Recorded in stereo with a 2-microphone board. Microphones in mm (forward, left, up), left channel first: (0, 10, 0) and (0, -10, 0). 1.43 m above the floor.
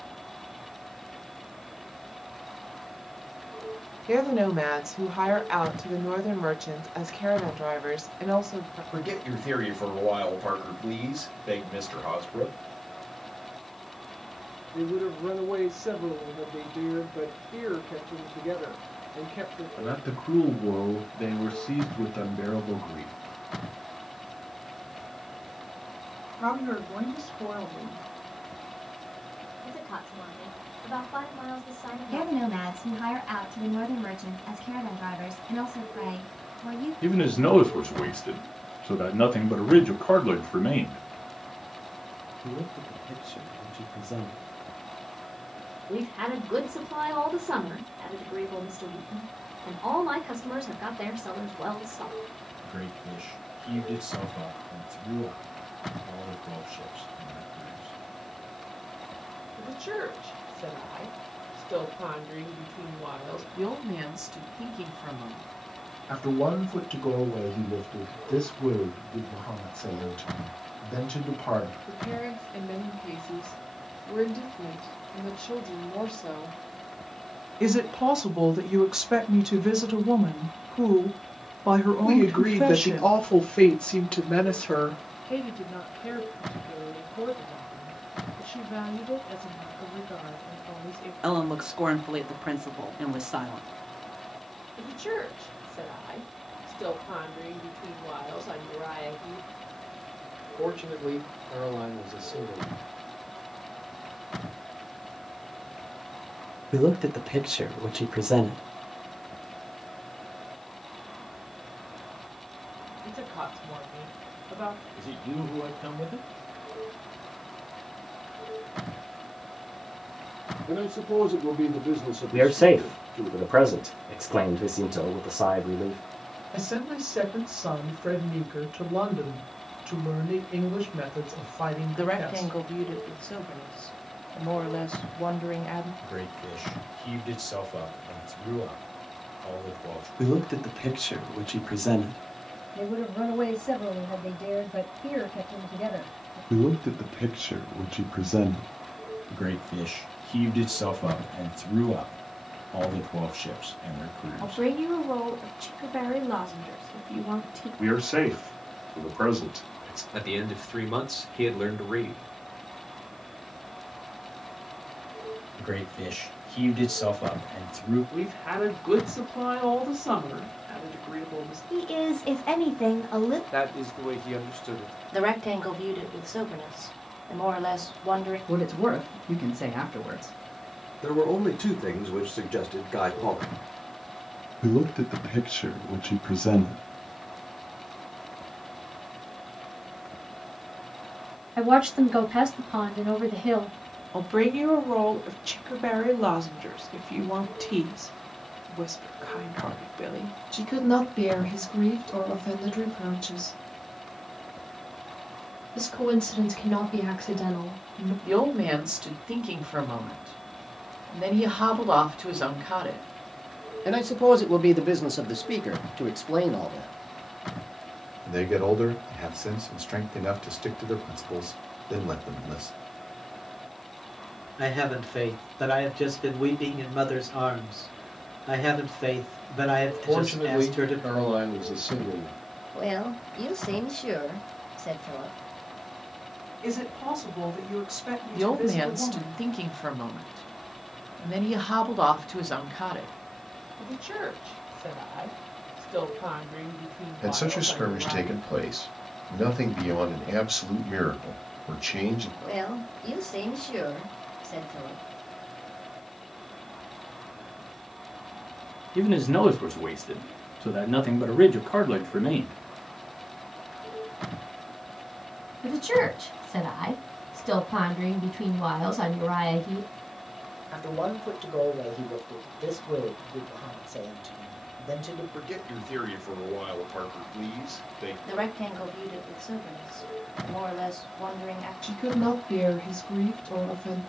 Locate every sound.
4.1 s a woman speaking: 20° right (ahead or behind), 0.6 m
8.9 s a man speaking: 10° right (ahead or behind), 1.1 m
14.7 s a woman speaking: 5° right (ahead or behind), 0.8 m
19.8 s a man speaking: 50° left (ahead or behind), 0.9 m
26.4 s a woman speaking: 5° right (ahead or behind), 1.2 m
29.6 s a woman speaking: 55° left (ahead or behind), 1.0 m
32.1 s a woman speaking: 50° right (ahead or behind), 1.6 m
37.0 s a man speaking: 70° left (ahead or behind), 1.0 m
42.4 s a man speaking: 15° left (ahead or behind), 0.6 m
45.9 s a woman speaking: 50° right (ahead or behind), 0.9 m
52.6 s a man speaking: 50° right (ahead or behind), 1.6 m
59.6 s a woman speaking: 10° right (ahead or behind), 1.1 m
63.5 s a woman speaking: 30° right (ahead or behind), 1.0 m
66.1 s a man speaking: 60° left (ahead or behind), 1.3 m
71.9 s a woman speaking: 45° left (ahead or behind), 1.1 m
77.6 s a woman speaking: 25° right (ahead or behind), 0.7 m
82.0 s a woman speaking: 70° left (ahead or behind), 0.9 m
85.3 s a woman speaking: 75° left (ahead or behind), 1.1 m
91.2 s a woman speaking: 45° right (ahead or behind), 0.6 m
94.8 s a woman speaking: 15° left (ahead or behind), 1.1 m
100.6 s a man speaking: 40° right (ahead or behind), 1.2 m
106.7 s a man speaking: 40° right (ahead or behind), 0.7 m
113.0 s a woman speaking: 45° right (ahead or behind), 0.9 m
115.0 s a man speaking: 15° right (ahead or behind), 0.6 m
120.7 s a man speaking: 55° right (ahead or behind), 0.7 m
122.3 s a man speaking: 25° right (ahead or behind), 0.6 m
126.5 s a woman speaking: 45° right (ahead or behind), 1.3 m
131.9 s a woman speaking: 80° left, 0.6 m
136.0 s a man speaking: 5° left (ahead or behind), 1.3 m
140.2 s a man speaking: 15° left (ahead or behind), 1.0 m
142.8 s a woman speaking: 55° left (ahead or behind), 1.5 m
146.5 s a man speaking: 25° right (ahead or behind), 0.5 m
149.3 s a man speaking: 5° right (ahead or behind), 1.5 m
154.4 s a woman speaking: 15° right (ahead or behind), 1.0 m
157.8 s a man speaking: 25° right (ahead or behind), 1.1 m
160.1 s a man speaking: 10° left (ahead or behind), 1.1 m
165.6 s a man speaking: 20° left (ahead or behind), 1.2 m
168.1 s a woman speaking: 30° right (ahead or behind), 1.2 m
171.7 s a woman speaking: 45° left (ahead or behind), 0.9 m
173.5 s a man speaking: 45° left (ahead or behind), 0.6 m
175.1 s a woman speaking: 5° left (ahead or behind), 1.1 m
178.5 s a man speaking: centre (ahead or behind), 0.7 m
181.0 s a man speaking: 65° left (ahead or behind), 0.9 m
184.6 s a man speaking: 65° left (ahead or behind), 0.9 m
191.6 s a woman speaking: 45° right (ahead or behind), 1.5 m
194.1 s a woman speaking: 5° right (ahead or behind), 0.7 m
200.5 s a woman speaking: 40° left (ahead or behind), 1.0 m
205.8 s a woman speaking: 60° left (ahead or behind), 1.3 m
208.2 s a woman speaking: 45° right (ahead or behind), 1.1 m
213.8 s a man speaking: centre (ahead or behind), 0.6 m
218.2 s a man speaking: 45° right (ahead or behind), 1.1 m
224.6 s a man speaking: centre (ahead or behind), 1.0 m
230.1 s a man speaking: 55° right (ahead or behind), 1.1 m
232.7 s a woman speaking: 30° left (ahead or behind), 0.6 m
236.6 s a woman speaking: 5° right (ahead or behind), 1.5 m
238.3 s a woman speaking: 10° left (ahead or behind), 0.6 m
243.8 s a woman speaking: 60° right (ahead or behind), 1.2 m
247.2 s a man speaking: 15° right (ahead or behind), 1.0 m
252.4 s a woman speaking: 35° left (ahead or behind), 1.2 m
258.9 s a man speaking: 30° left (ahead or behind), 1.1 m
265.6 s a woman speaking: 10° left (ahead or behind), 1.6 m
270.7 s a man speaking: 10° right (ahead or behind), 1.0 m
275.3 s a man speaking: centre (ahead or behind), 1.0 m
278.3 s a woman speaking: 25° left (ahead or behind), 1.0 m
281.8 s a woman speaking: 45° left (ahead or behind), 0.9 m